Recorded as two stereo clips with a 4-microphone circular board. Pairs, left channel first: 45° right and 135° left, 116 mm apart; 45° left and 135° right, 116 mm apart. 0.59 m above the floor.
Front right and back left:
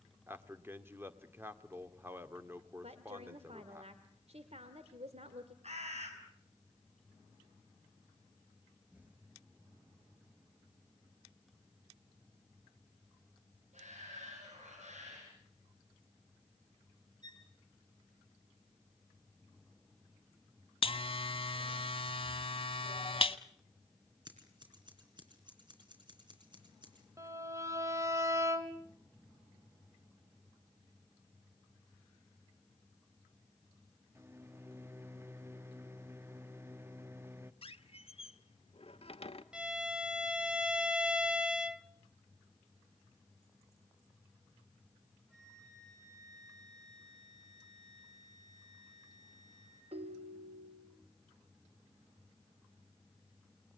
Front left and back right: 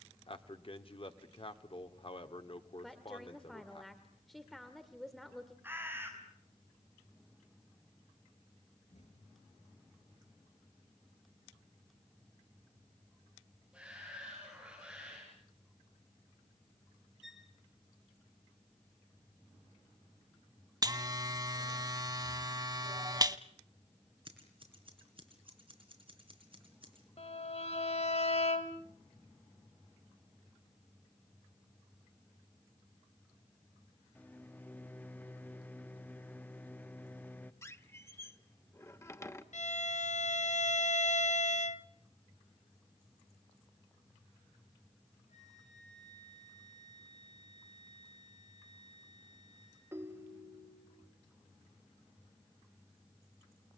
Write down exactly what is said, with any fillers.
After Genji left the capital, however, no correspondence ever happened. But during the final act, she found that he was not looking...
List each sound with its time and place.
0.3 s a man speaking: 70° left, 1.6 m
2.8 s a woman speaking: 135° left, 1.9 m
5.6 s a bird: 150° left, 6 m
8.9 s an explosion: 55° left, 6.5 m
13.7 s a shout: 145° left, 7.5 m
17.2 s a violin: 140° left, 3.5 m
20.8 s a buzzer: 80° right, 0.9 m
24.2 s scissors: 175° right, 4 m
27.2 s a violin: 70° left, 2 m
34.1 s a microwave: 100° left, 0.9 m
37.6 s a squeak: 20° right, 1.1 m
39.5 s a violin: 55° left, 0.6 m
45.3 s a flute: 35° left, 7 m
49.9 s a ringtone: 160° left, 1.7 m